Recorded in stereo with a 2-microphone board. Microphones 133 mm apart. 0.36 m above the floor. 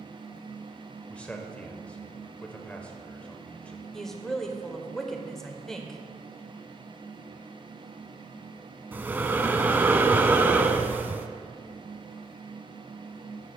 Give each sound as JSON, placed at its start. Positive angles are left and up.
{"t": 1.1, "sound": "a man speaking", "side_deg": 10, "distance_m": 1.0}
{"t": 3.9, "sound": "a woman speaking", "side_deg": 5, "distance_m": 0.8}
{"t": 8.9, "sound": "breathing", "side_deg": -15, "distance_m": 0.5}